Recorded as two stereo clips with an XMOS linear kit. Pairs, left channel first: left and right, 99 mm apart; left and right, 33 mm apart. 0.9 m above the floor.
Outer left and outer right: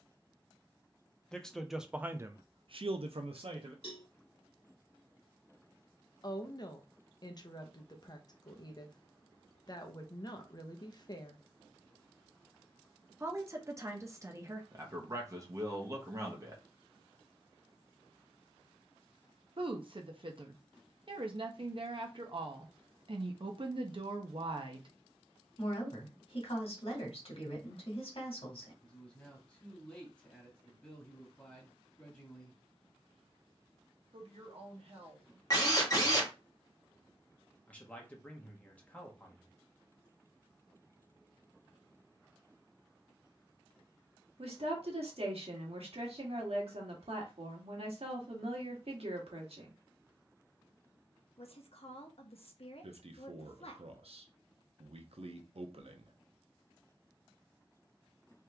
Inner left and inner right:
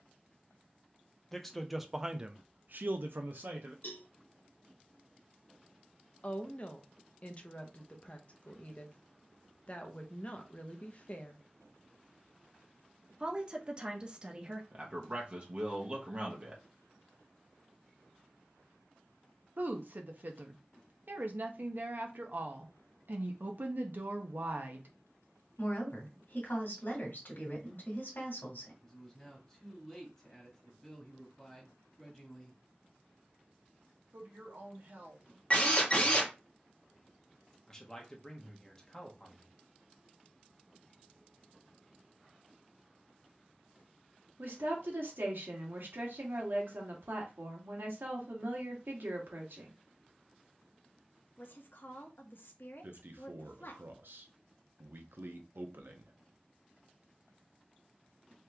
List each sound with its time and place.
1.3 s a man speaking: 5° left (ahead or behind), 0.9 m; by 3.7 s 60° right (ahead or behind), 0.9 m
3.8 s a cowbell: 60° left (ahead or behind), 1.3 m
6.2 s a woman speaking: 40° left (ahead or behind), 0.8 m
13.2 s a woman speaking: 30° right (ahead or behind), 0.9 m
14.7 s a man speaking: 30° right (ahead or behind), 1.1 m
19.6 s a woman speaking: 55° right (ahead or behind), 0.7 m
25.6 s a woman speaking: 65° left (ahead or behind), 2.0 m
28.8 s a man speaking: 10° left (ahead or behind), 2.5 m
34.1 s a woman speaking: 70° right (ahead or behind), 1.3 m
35.5 s a drill: 35° left (ahead or behind), 1.6 m
37.7 s a man speaking: 15° left (ahead or behind), 1.2 m
44.4 s a woman speaking: 75° right (ahead or behind), 1.5 m
51.4 s a woman speaking: 75° left (ahead or behind), 1.0 m
52.8 s a man speaking: 75° right (ahead or behind), 0.9 m